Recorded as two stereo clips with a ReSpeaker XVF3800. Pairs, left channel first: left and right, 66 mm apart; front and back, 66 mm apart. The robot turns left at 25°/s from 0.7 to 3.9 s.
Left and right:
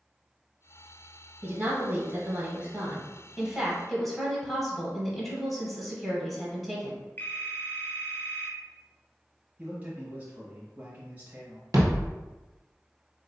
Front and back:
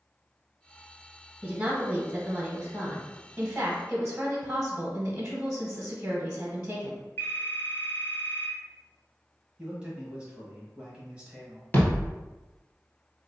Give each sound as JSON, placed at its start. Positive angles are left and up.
{"t": 1.4, "sound": "a woman speaking", "azimuth_deg": -110, "distance_m": 1.0}
{"t": 7.2, "sound": "a phone ringing", "azimuth_deg": 40, "distance_m": 1.1}
{"t": 9.6, "sound": "a man speaking", "azimuth_deg": -120, "distance_m": 1.2}
{"t": 11.7, "sound": "a thud", "azimuth_deg": -65, "distance_m": 1.8}